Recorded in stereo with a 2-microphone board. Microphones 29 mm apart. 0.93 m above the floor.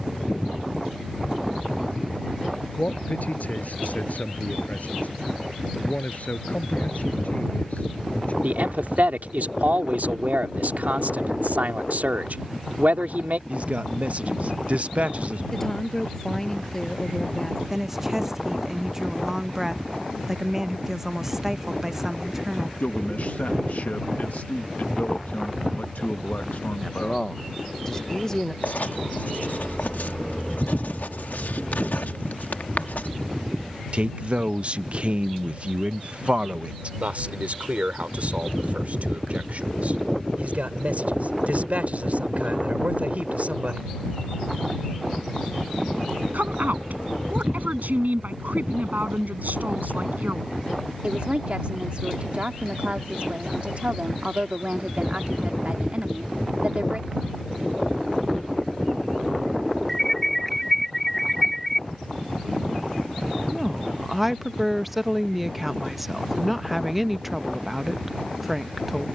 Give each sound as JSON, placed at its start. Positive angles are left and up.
{"t": 2.8, "sound": "a man speaking", "side_deg": 65}
{"t": 8.4, "sound": "a man speaking", "side_deg": -70}
{"t": 13.5, "sound": "a man speaking", "side_deg": -50}
{"t": 15.5, "sound": "a woman speaking", "side_deg": 15}
{"t": 17.7, "sound": "a woman speaking", "side_deg": -10}
{"t": 22.8, "sound": "a man speaking", "side_deg": 65}
{"t": 26.8, "sound": "a man speaking", "side_deg": 25}
{"t": 28.6, "sound": "writing", "side_deg": 80}
{"t": 33.9, "sound": "a man speaking", "side_deg": -45}
{"t": 37.0, "sound": "a man speaking", "side_deg": -55}
{"t": 40.4, "sound": "a man speaking", "side_deg": -60}
{"t": 46.3, "sound": "a woman speaking", "side_deg": -75}
{"t": 51.0, "sound": "a woman speaking", "side_deg": -55}
{"t": 59.9, "sound": "an alarm", "side_deg": 10}
{"t": 63.5, "sound": "a woman speaking", "side_deg": -5}